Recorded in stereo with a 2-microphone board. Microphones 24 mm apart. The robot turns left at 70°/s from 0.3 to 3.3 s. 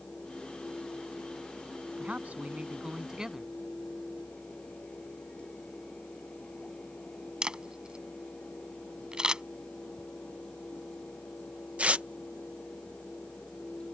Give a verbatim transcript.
Perhaps we may be going together.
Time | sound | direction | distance
2.0 | a man speaking | 70° right | ?
7.4 | a camera shutter | 35° right (ahead or behind) | ?
11.8 | tearing paper | 65° right (ahead or behind) | ?